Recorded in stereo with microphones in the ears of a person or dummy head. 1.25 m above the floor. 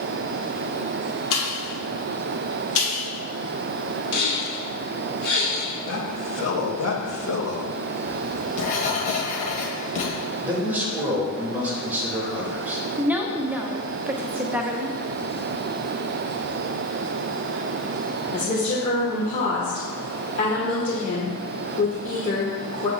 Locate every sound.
1.3 s a pop: 80° left, 1.6 m
4.1 s a squeak: 75° left (ahead or behind), 2.5 m
5.9 s a man speaking: 80° left, 1.5 m
8.1 s writing: 45° left (ahead or behind), 1.4 m
10.4 s a man speaking: 5° right (ahead or behind), 2 m
13.0 s a woman speaking: 10° right (ahead or behind), 0.7 m
18.3 s a woman speaking: 40° left (ahead or behind), 1.3 m